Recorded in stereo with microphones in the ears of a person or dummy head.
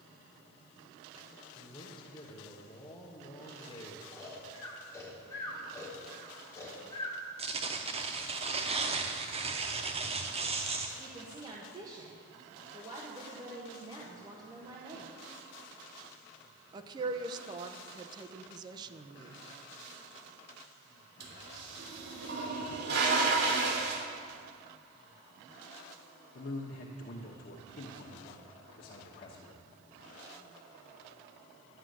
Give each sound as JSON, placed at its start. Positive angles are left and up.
{"t": 1.6, "sound": "a man speaking", "side_deg": 30, "distance_m": 1.7}
{"t": 4.1, "sound": "snoring", "side_deg": 20, "distance_m": 3.5}
{"t": 7.4, "sound": "tearing paper", "side_deg": -25, "distance_m": 0.7}
{"t": 11.0, "sound": "a woman speaking", "side_deg": -20, "distance_m": 1.5}
{"t": 16.7, "sound": "a woman speaking", "side_deg": -25, "distance_m": 0.8}
{"t": 21.2, "sound": "a toilet flushing", "side_deg": -65, "distance_m": 3.0}
{"t": 26.4, "sound": "a man speaking", "side_deg": 55, "distance_m": 1.2}